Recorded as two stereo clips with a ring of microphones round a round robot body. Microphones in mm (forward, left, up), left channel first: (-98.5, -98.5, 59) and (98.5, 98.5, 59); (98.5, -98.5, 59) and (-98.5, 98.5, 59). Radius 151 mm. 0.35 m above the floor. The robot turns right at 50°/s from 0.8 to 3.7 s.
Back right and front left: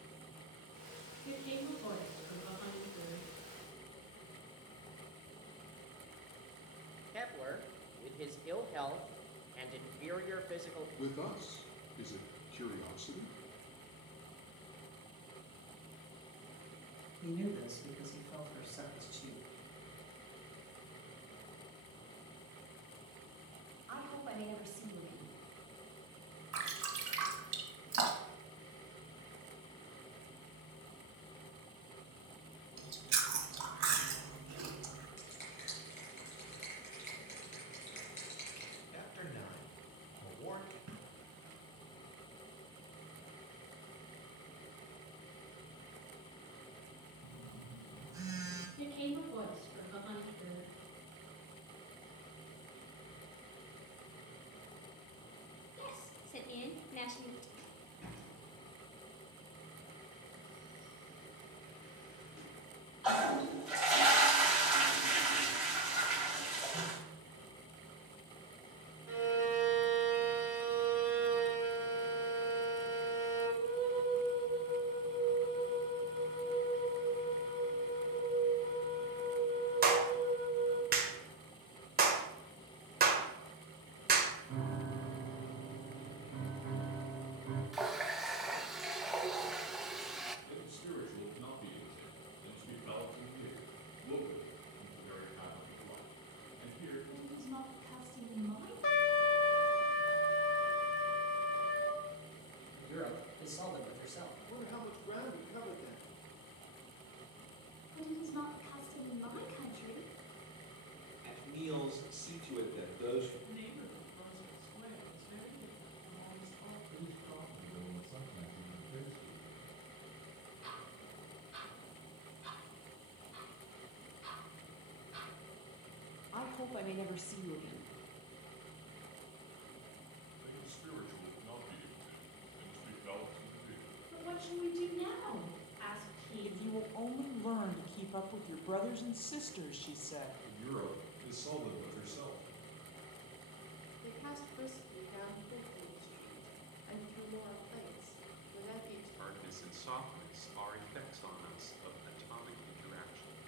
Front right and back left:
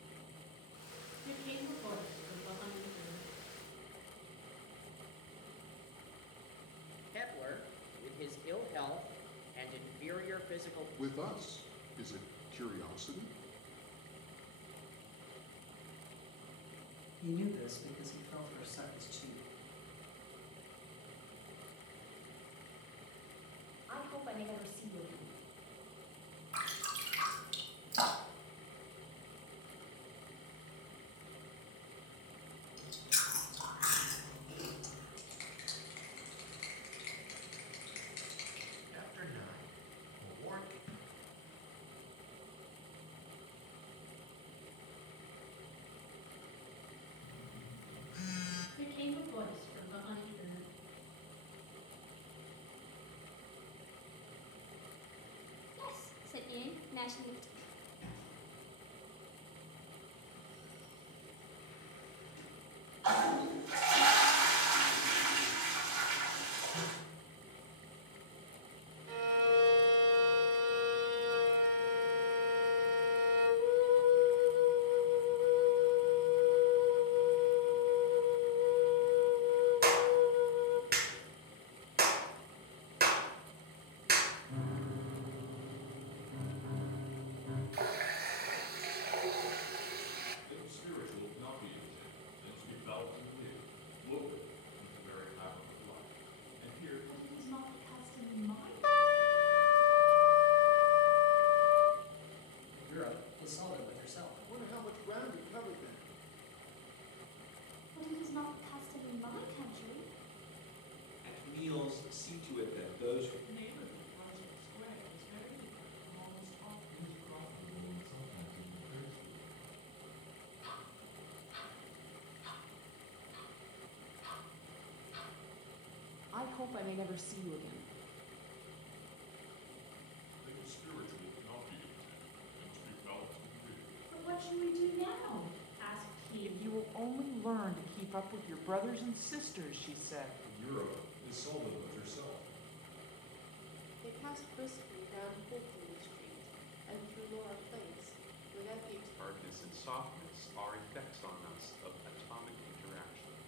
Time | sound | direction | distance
1.2 | a woman speaking | 175° right | 4.5 m
7.1 | a man speaking | 40° right | 0.9 m
11.0 | a man speaking | 130° right | 0.9 m
17.2 | a man speaking | 40° right | 2.5 m
23.9 | a woman speaking | 50° left | 2 m
26.5 | dripping | 70° left | 2.5 m
32.8 | chewing | 20° left | 1.8 m
35.2 | a finger snap | 70° right | 4.5 m
38.9 | a man speaking | 160° left | 1.4 m
40.7 | a splash | 5° left | 1.9 m
47.2 | a phone buzzing | 35° right | 1.0 m
48.8 | a woman speaking | 45° right | 4 m
55.8 | a woman speaking | 110° right | 1.1 m
57.6 | a rattle | 45° right | 3.5 m
63.0 | a toilet flushing | 135° left | 2 m
69.1 | a violin | 125° left | 1.3 m
73.6 | a flute | 25° right | 0.9 m
79.8 | a clap | 90° left | 1.3 m
84.5 | a piano | 95° left | 2 m
87.7 | a running tap | 135° left | 0.6 m
90.5 | a man speaking | 50° right | 3.5 m
97.1 | a woman speaking | 30° right | 4 m
98.8 | a trumpet | 95° right | 1.0 m
102.8 | a man speaking | 55° right | 2.5 m
104.5 | a man speaking | 95° right | 1.3 m
108.0 | a woman speaking | 110° right | 1.5 m
111.2 | a man speaking | 40° right | 3.5 m
113.5 | a woman speaking | 70° right | 3.5 m
116.9 | a man speaking | 25° right | 3.5 m
120.6 | ticking | 45° right | 4.5 m
126.3 | a woman speaking | 170° right | 0.8 m
130.4 | a man speaking | 40° right | 2.0 m
134.1 | a woman speaking | 50° right | 4.5 m
136.4 | a woman speaking | 150° right | 0.8 m
140.4 | a man speaking | 90° left | 2 m
144.0 | a woman speaking | 105° right | 1.2 m
149.2 | a man speaking | 40° left | 1.3 m